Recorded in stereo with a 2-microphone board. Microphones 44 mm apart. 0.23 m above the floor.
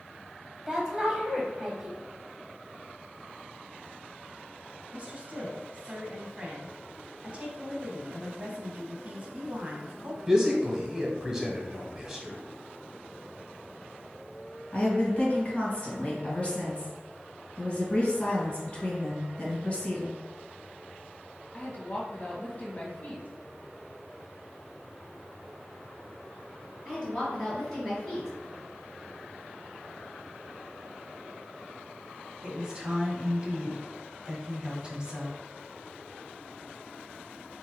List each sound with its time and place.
0.7 s a woman speaking: 20° right (ahead or behind), 1.0 m
4.9 s a woman speaking: 30° right (ahead or behind), 1.1 m
10.3 s a man speaking: 10° right (ahead or behind), 1.2 m
14.7 s a woman speaking: 30° left (ahead or behind), 1.9 m
21.5 s a woman speaking: 40° left (ahead or behind), 1.5 m
26.9 s a woman speaking: 5° right (ahead or behind), 2.0 m
32.4 s a woman speaking: 20° right (ahead or behind), 1.2 m